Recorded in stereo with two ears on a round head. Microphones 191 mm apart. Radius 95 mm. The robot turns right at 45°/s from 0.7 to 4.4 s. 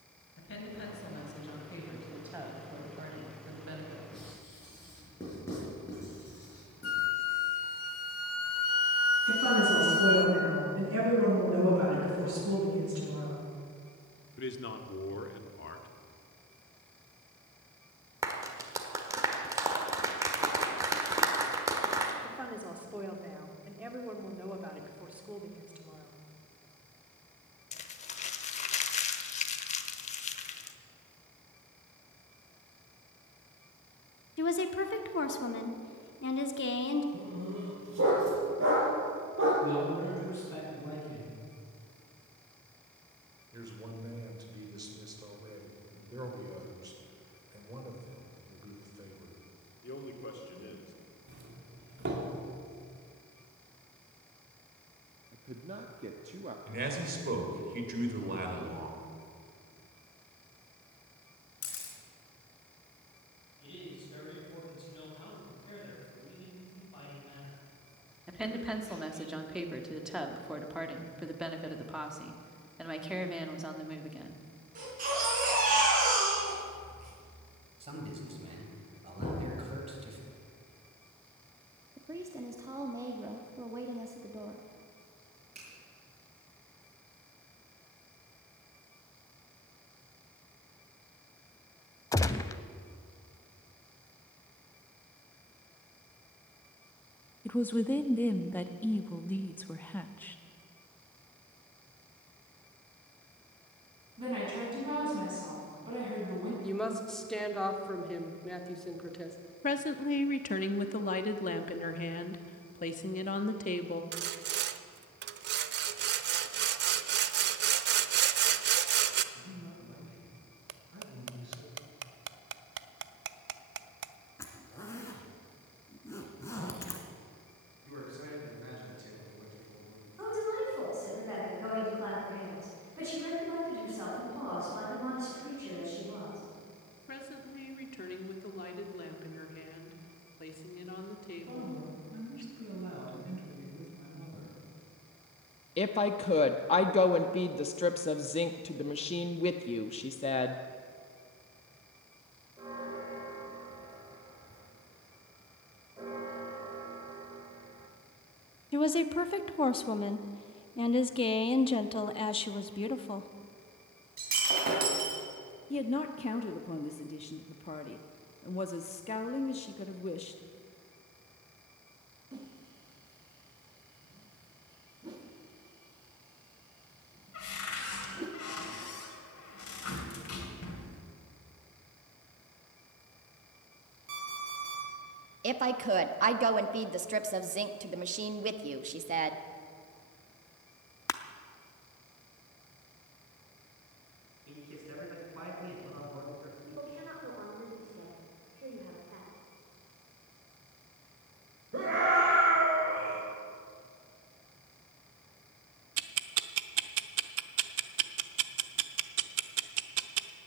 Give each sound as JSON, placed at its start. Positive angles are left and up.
{"t": 0.4, "sound": "a woman speaking", "azimuth_deg": 115, "distance_m": 3.5}
{"t": 4.1, "sound": "writing", "side_deg": 0, "distance_m": 6.5}
{"t": 6.8, "sound": "a flute", "side_deg": 45, "distance_m": 1.2}
{"t": 9.3, "sound": "a woman speaking", "side_deg": -80, "distance_m": 8.0}
{"t": 14.4, "sound": "a man speaking", "side_deg": 55, "distance_m": 1.2}
{"t": 18.2, "sound": "a clap", "side_deg": -15, "distance_m": 1.5}
{"t": 22.2, "sound": "a woman speaking", "side_deg": -5, "distance_m": 2.0}
{"t": 27.7, "sound": "crumpling", "side_deg": 35, "distance_m": 0.9}
{"t": 34.4, "sound": "a woman speaking", "side_deg": 55, "distance_m": 1.4}
{"t": 37.1, "sound": "a dog barking", "side_deg": -65, "distance_m": 4.5}
{"t": 39.6, "sound": "a man speaking", "side_deg": 10, "distance_m": 8.0}
{"t": 43.5, "sound": "a man speaking", "side_deg": -20, "distance_m": 3.0}
{"t": 49.8, "sound": "a man speaking", "side_deg": 50, "distance_m": 2.0}
{"t": 51.3, "sound": "a doorbell", "side_deg": -50, "distance_m": 2.5}
{"t": 55.3, "sound": "a man speaking", "side_deg": -30, "distance_m": 0.9}
{"t": 56.7, "sound": "a man speaking", "side_deg": -45, "distance_m": 2.5}
{"t": 61.6, "sound": "a camera shutter", "side_deg": 70, "distance_m": 4.5}
{"t": 63.6, "sound": "a man speaking", "side_deg": 25, "distance_m": 5.5}
{"t": 68.3, "sound": "a woman speaking", "side_deg": -5, "distance_m": 1.5}
{"t": 74.8, "sound": "a baby crying", "side_deg": -40, "distance_m": 5.0}
{"t": 77.8, "sound": "a man speaking", "side_deg": -30, "distance_m": 3.5}
{"t": 79.2, "sound": "knocking", "side_deg": 35, "distance_m": 5.0}
{"t": 82.0, "sound": "a woman speaking", "side_deg": -15, "distance_m": 1.1}
{"t": 85.5, "sound": "a finger snap", "side_deg": -30, "distance_m": 7.0}
{"t": 92.1, "sound": "a gunshot", "side_deg": 15, "distance_m": 0.5}
{"t": 97.5, "sound": "a woman speaking", "side_deg": 10, "distance_m": 0.7}
{"t": 104.2, "sound": "a woman speaking", "side_deg": -25, "distance_m": 6.5}
{"t": 106.6, "sound": "a woman speaking", "side_deg": 5, "distance_m": 1.6}
{"t": 109.6, "sound": "a woman speaking", "side_deg": 35, "distance_m": 1.0}
{"t": 114.1, "sound": "sawing", "side_deg": -50, "distance_m": 0.7}
{"t": 119.3, "sound": "a man speaking", "side_deg": -55, "distance_m": 6.0}
{"t": 120.7, "sound": "cutlery clinking", "side_deg": -60, "distance_m": 0.5}
{"t": 124.4, "sound": "a zipper", "side_deg": 15, "distance_m": 1.8}
{"t": 127.8, "sound": "a man speaking", "side_deg": -65, "distance_m": 6.0}
{"t": 130.2, "sound": "a woman speaking", "side_deg": -15, "distance_m": 6.5}
{"t": 137.1, "sound": "a woman speaking", "side_deg": 45, "distance_m": 1.8}
{"t": 141.4, "sound": "a woman speaking", "side_deg": -40, "distance_m": 4.0}
{"t": 145.8, "sound": "a woman speaking", "side_deg": 30, "distance_m": 0.6}
{"t": 152.6, "sound": "a bell", "side_deg": -20, "distance_m": 1.7}
{"t": 158.7, "sound": "a woman speaking", "side_deg": 25, "distance_m": 0.6}
{"t": 164.2, "sound": "breaking glass", "side_deg": -45, "distance_m": 3.5}
{"t": 165.7, "sound": "a woman speaking", "side_deg": 30, "distance_m": 0.7}
{"t": 172.3, "sound": "a whoosh", "side_deg": -20, "distance_m": 1.4}
{"t": 177.3, "sound": "a cupboard door", "side_deg": 75, "distance_m": 2.5}
{"t": 184.1, "sound": "an alarm clock", "side_deg": -65, "distance_m": 5.0}
{"t": 185.4, "sound": "a woman speaking", "side_deg": -35, "distance_m": 0.8}
{"t": 191.1, "sound": "crushing", "side_deg": 15, "distance_m": 0.5}
{"t": 194.5, "sound": "a man speaking", "side_deg": -85, "distance_m": 6.5}
{"t": 196.7, "sound": "a woman speaking", "side_deg": -50, "distance_m": 2.0}
{"t": 201.7, "sound": "a scream", "side_deg": -55, "distance_m": 3.0}
{"t": 206.0, "sound": "ticking", "side_deg": -75, "distance_m": 0.7}